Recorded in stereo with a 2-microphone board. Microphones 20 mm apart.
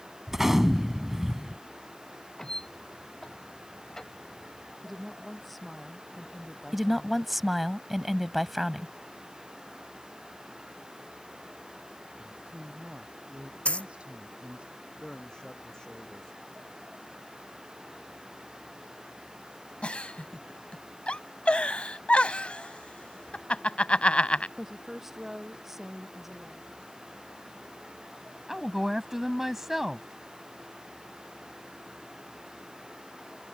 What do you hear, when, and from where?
0.3 s a gunshot: 20° right (ahead or behind)
2.4 s a squeak: 20° left (ahead or behind)
4.8 s a woman speaking: 5° right (ahead or behind)
6.7 s a woman speaking: 10° right (ahead or behind)
12.2 s a woman speaking: 55° right (ahead or behind)
13.7 s a dropped coin: 80° left
15.0 s a man speaking: 40° left (ahead or behind)
19.8 s a giggle: 70° left (ahead or behind)
24.6 s a woman speaking: 10° right (ahead or behind)
28.5 s a woman speaking: 10° right (ahead or behind)